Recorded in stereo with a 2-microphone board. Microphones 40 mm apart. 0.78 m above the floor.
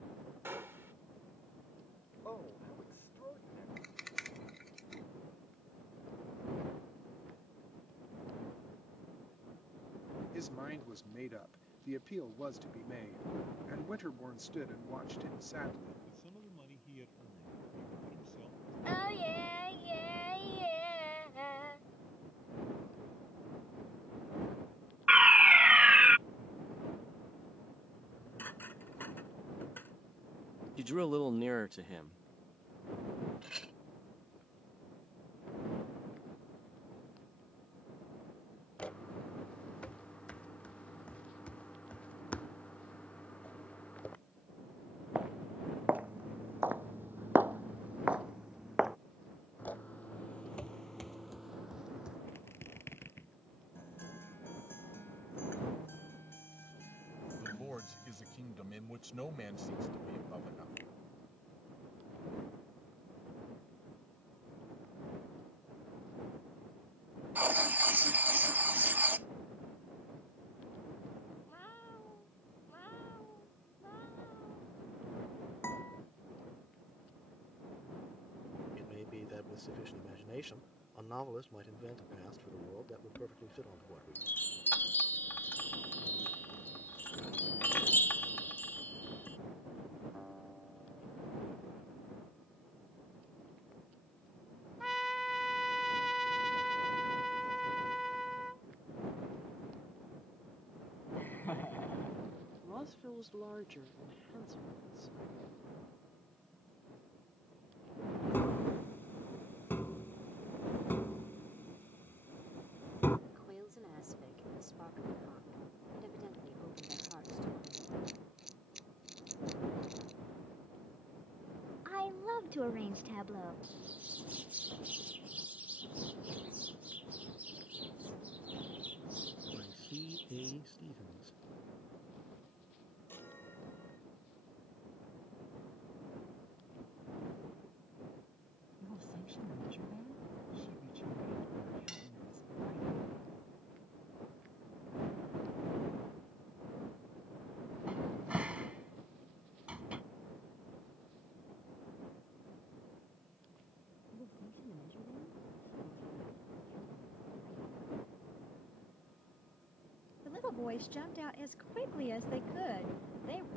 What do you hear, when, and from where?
0.4 s a gunshot: 80° right
2.2 s a man speaking: 65° left (ahead or behind)
3.8 s a rattle: 10° left (ahead or behind)
10.3 s a man speaking: centre (ahead or behind)
16.0 s a man speaking: 15° left (ahead or behind)
18.9 s singing: 40° left (ahead or behind)
25.1 s a fire alarm: 30° right (ahead or behind)
28.0 s dishes clattering: 55° left (ahead or behind)
30.8 s a man speaking: 20° right (ahead or behind)
33.4 s a clink: 15° right (ahead or behind)
38.8 s footsteps: 30° left (ahead or behind); by 44.2 s 35° left (ahead or behind)
45.1 s footsteps: 30° right (ahead or behind); by 49.0 s 15° right (ahead or behind)
49.6 s footsteps: 45° left (ahead or behind); by 52.2 s 20° right (ahead or behind)
52.3 s a squeak: 90° left
53.8 s a guitar: 75° left (ahead or behind)
57.4 s a man speaking: 5° right (ahead or behind)
60.8 s a finger snap: 70° left (ahead or behind)
67.3 s writing: 50° right (ahead or behind)
71.5 s a cat meowing: 55° left (ahead or behind)
75.6 s a guitar: 85° left
78.8 s a man speaking: centre (ahead or behind)
83.2 s a chime: 55° left (ahead or behind)
90.1 s a guitar: 5° right (ahead or behind)
94.8 s a trumpet: 5° right (ahead or behind)
101.2 s laughter: 55° left (ahead or behind)
102.6 s a woman speaking: centre (ahead or behind)
108.3 s tapping: 65° left (ahead or behind)
113.3 s a woman speaking: 15° right (ahead or behind)
116.8 s chewing: 10° right (ahead or behind)
121.8 s a woman speaking: 40° right (ahead or behind)
123.6 s a bird: 40° right (ahead or behind)
129.5 s a man speaking: 15° left (ahead or behind)
133.1 s a chime: 65° left (ahead or behind)
138.8 s a woman speaking: 25° right (ahead or behind)
141.9 s cutlery clinking: 20° right (ahead or behind)
147.9 s a cupboard door: 30° right (ahead or behind)
154.1 s a woman speaking: 60° left (ahead or behind)
160.2 s a woman speaking: 40° left (ahead or behind)